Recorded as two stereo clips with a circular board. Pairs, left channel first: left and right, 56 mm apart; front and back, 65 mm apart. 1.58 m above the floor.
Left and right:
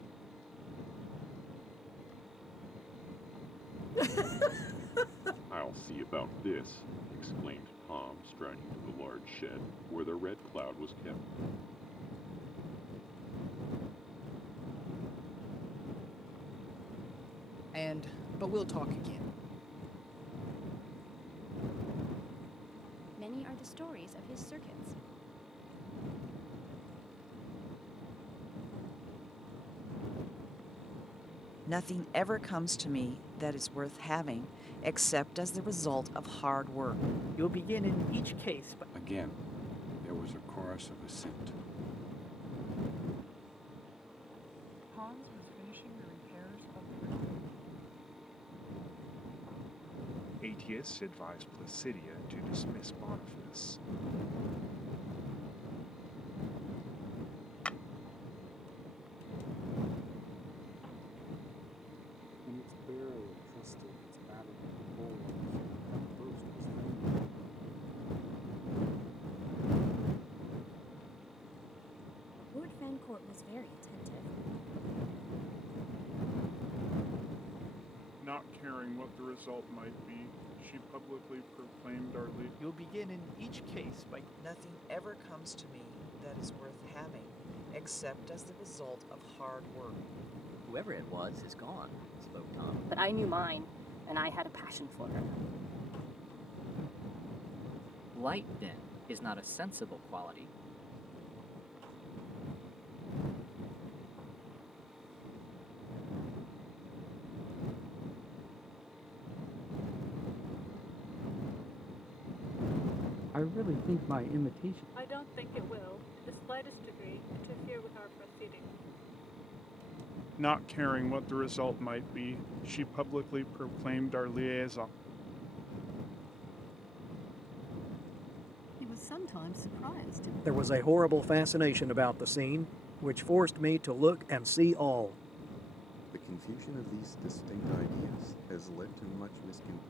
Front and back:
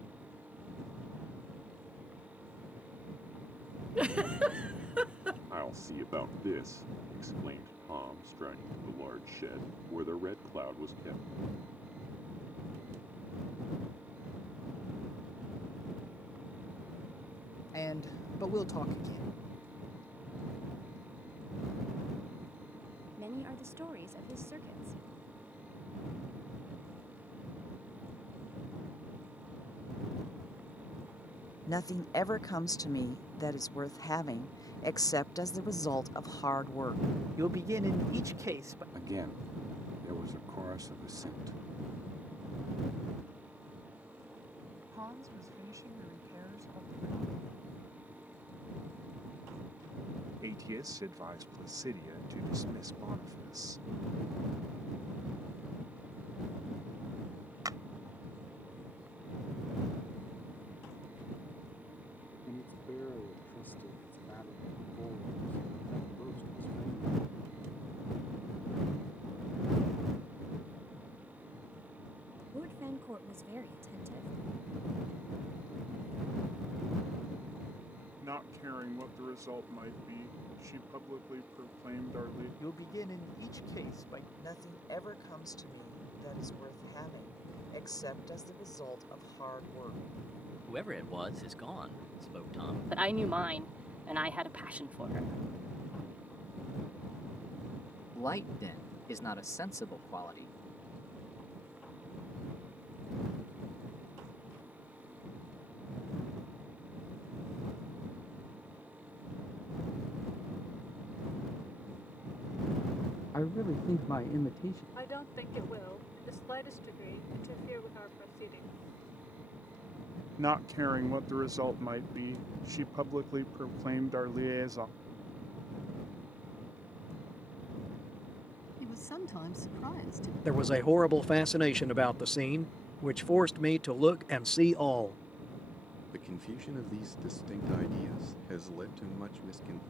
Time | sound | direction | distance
4.0 | a giggle | 105° left | ?
5.5 | a man speaking | 150° left | ?
17.7 | a man speaking | 5° left | ?
23.2 | a woman speaking | 170° right | ?
31.7 | a woman speaking | 5° left | ?
37.4 | a man speaking | 140° left | ?
38.9 | a man speaking | 175° left | ?
44.9 | a woman speaking | 150° right | ?
50.4 | a man speaking | 160° left | ?
57.6 | a clap | 160° left | ?
62.5 | a man speaking | 60° right | ?
72.5 | a woman speaking | 130° left | ?
78.2 | a man speaking | 150° right | ?
82.6 | a man speaking | 5° left | ?
84.4 | a woman speaking | straight ahead | ?
90.7 | a man speaking | 95° right | ?
92.9 | a woman speaking | 115° right | ?
98.1 | a man speaking | 35° right | ?
113.3 | a man speaking | 30° right | ?
115.0 | a woman speaking | 40° left | ?
120.4 | a man speaking | 170° left | ?
128.8 | a woman speaking | 45° left | ?
130.4 | a man speaking | 80° right | ?
136.1 | a man speaking | 95° left | ?